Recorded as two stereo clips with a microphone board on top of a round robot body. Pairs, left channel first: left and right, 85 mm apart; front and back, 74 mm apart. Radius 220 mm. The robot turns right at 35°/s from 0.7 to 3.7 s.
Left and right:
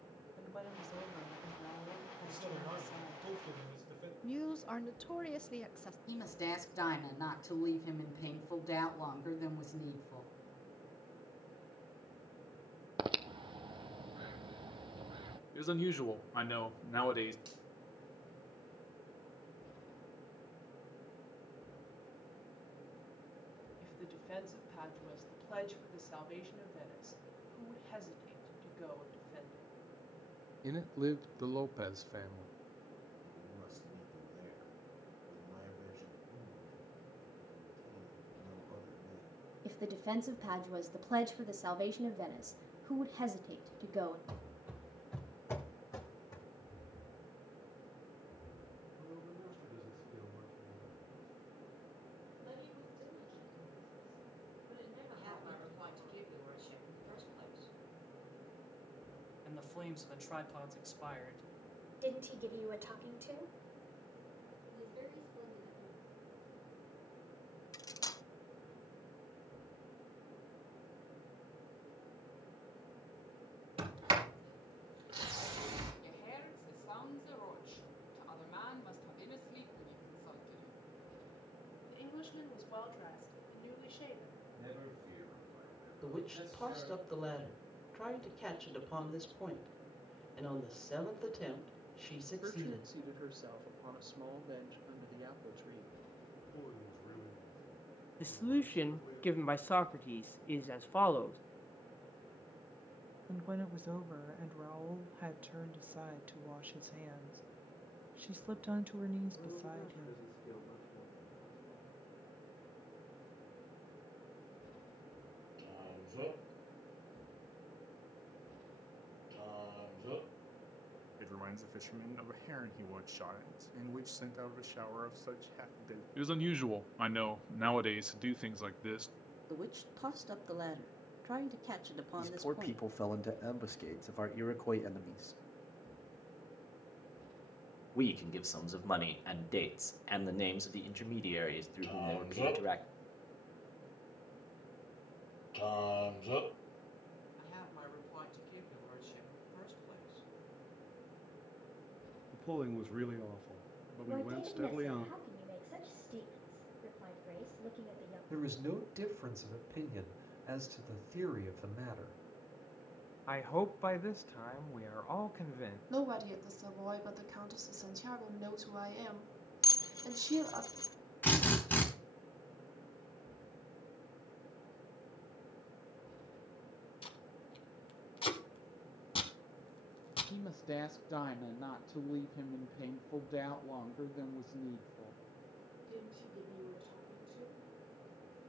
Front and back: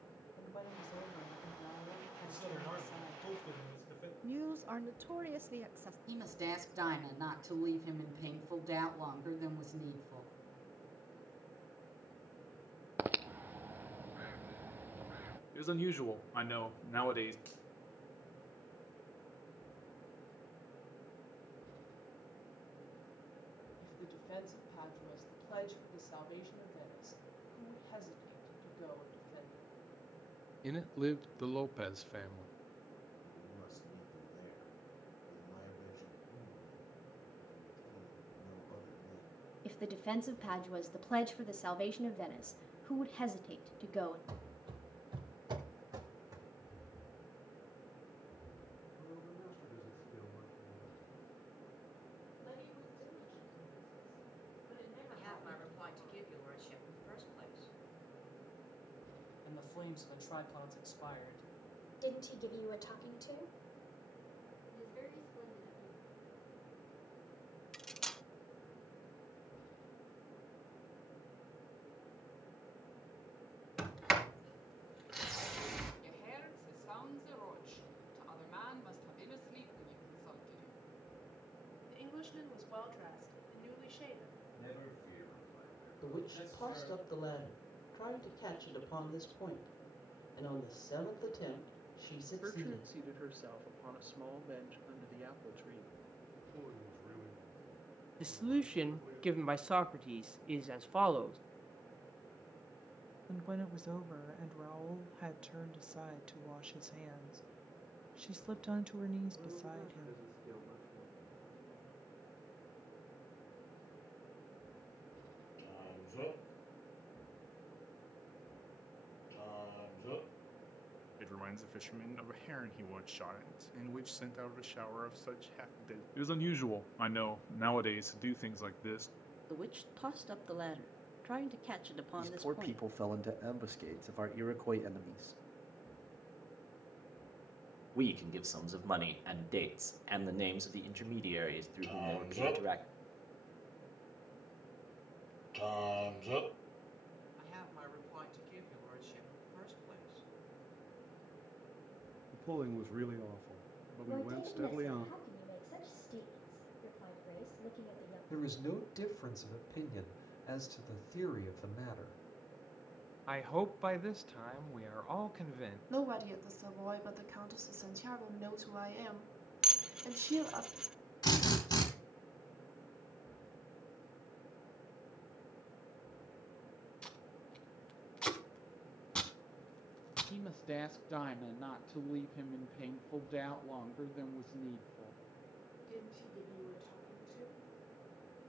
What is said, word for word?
Mules are notoriously accessible. He must ask Dinah not to leave him in painful doubt longer than was needful. It was unusual, I know, nowadays. If the defense of Padua is the pledge for the salvation of Venice, who would hesitate to go and defend it? In it lived the Lopez family. We must meet them there. In my original no other name. If the defense of Padua is the pledge for the salvation of Venice, who would hesitate to go and And the flames of the tripods expired. Didn't he give you a talking to? It is very splendid of you. You heard the sounds of roach. The other man must have been asleep when you consulted him. The Englishman was well dressed and newly shaven. Never fear, replied the witch tossed up the ladder, trying to catch it upon this point, and on the seventh attempt she succeeded. Gertrude seated herself upon a small bench under the apple tree. The solution given by Socrates is as follows. And when it was over and Raoul had turned aside to wash his hands, she slipped onto her knees beside him. Time's up. Time's up. It reminds the fisherman of a heron he once shot at, and which sent out a shower of such half-dead. It was unusual, I know, nowadays to do things like this. The witch tossed up the ladder, trying to catch it upon These this poor point. people fell into ambuscades of our Iroquois enemies. We can give sums of money and dates and the names of the intermediaries through whom they were paid direct. Time's up. I have my reply to give your lordship in the first place. The pulling was really awful, but we Lord went David steadily on. How can you make such statements? Replied Grace, looking at the young. There is no difference of opinion as to the theory of the matter. I hope by this time we are all convinced. Nobody at the Savoy but the Countess de Santiago knows who I am, and she'll ask. He must ask Dinah not to leave him in painful doubt longer than was needful. Didn't he give you a talking to?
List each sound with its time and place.
0.4 s a woman speaking: straight ahead, 3 m; by 3.2 s 90° left, 3 m
2.2 s a man speaking: 110° right, 6 m; by 4.1 s 60° right, 6 m
4.2 s a woman speaking: 160° left, 1.1 m
6.1 s a woman speaking: 140° left, 3.5 m
13.0 s breathing: 115° right, 0.6 m
15.6 s a man speaking: 50° left, 1.6 m
17.4 s a finger snap: 65° right, 6 m
23.8 s a woman speaking: 10° left, 3.5 m
30.6 s a man speaking: 95° right, 0.9 m
33.2 s a man speaking: 35° right, 6 m
39.6 s a woman speaking: 70° right, 1.9 m
44.3 s running footsteps: 135° right, 1.3 m; by 46.5 s 135° left, 2.5 m
46.6 s footsteps: 80° left, 3.5 m; by 48.8 s 50° left, 4.5 m
48.9 s a man speaking: 55° right, 4 m
52.4 s a woman speaking: 65° right, 5.5 m
55.1 s a woman speaking: 80° right, 8.5 m
59.5 s a man speaking: 5° left, 3 m
62.0 s a woman speaking: 25° right, 3.5 m
64.7 s a woman speaking: 65° right, 9.5 m
67.7 s cutlery clinking: 80° left, 0.7 m
73.8 s a sliding door: 90° right, 3.5 m
76.0 s a woman speaking: 80° left, 5.5 m
81.9 s a woman speaking: 80° left, 6.5 m
84.6 s a man speaking: 40° right, 7 m
86.0 s a woman speaking: 5° left, 3.5 m
92.4 s a woman speaking: 115° right, 2 m
96.4 s a man speaking: 110° left, 5 m
98.2 s a man speaking: 120° left, 1.1 m
103.3 s a woman speaking: 125° right, 1.3 m
109.3 s a man speaking: 105° left, 5 m
115.6 s a man speaking: 50° right, 8.5 m
121.2 s a man speaking: 100° right, 1.2 m
126.2 s a man speaking: 15° right, 0.9 m
129.5 s a woman speaking: 115° right, 1.8 m
132.2 s a man speaking: 135° left, 1.6 m
137.9 s a man speaking: 140° left, 1.9 m
141.8 s a man speaking: 90° left, 3.5 m
147.4 s a woman speaking: 95° left, 5.5 m
152.3 s a man speaking: 160° right, 1.3 m
154.1 s a woman speaking: 20° right, 2.5 m
158.3 s a man speaking: 35° right, 2.5 m
163.3 s a man speaking: 100° left, 1.2 m
165.9 s a woman speaking: 130° right, 2.5 m
169.6 s dishes clattering: 105° left, 0.5 m
171.2 s a drill: 25° left, 4.5 m
177.0 s tape being pulled: 75° left, 1.3 m
180.3 s a woman speaking: 70° left, 1.1 m
185.9 s a woman speaking: 80° right, 7 m